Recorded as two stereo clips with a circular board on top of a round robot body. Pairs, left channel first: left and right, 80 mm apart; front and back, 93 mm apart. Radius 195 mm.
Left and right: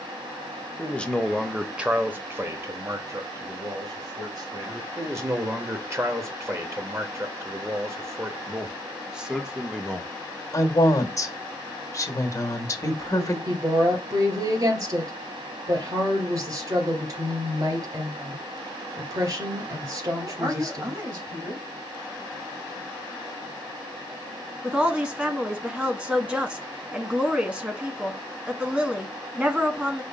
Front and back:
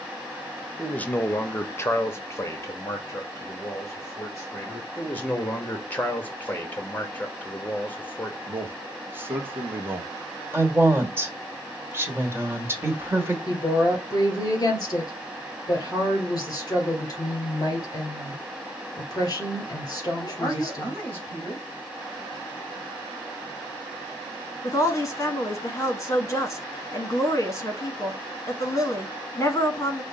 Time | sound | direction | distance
0.8 | a man speaking | 55° left | 1.0 m
5.0 | a man speaking | 60° right | 1.2 m
8.5 | a man speaking | 155° right | 1.4 m
10.5 | a woman speaking | 125° left | 1.4 m
13.5 | a woman speaking | 50° right | 2.5 m
20.2 | a man speaking | 60° right | 2.5 m
24.6 | a woman speaking | 25° right | 1.4 m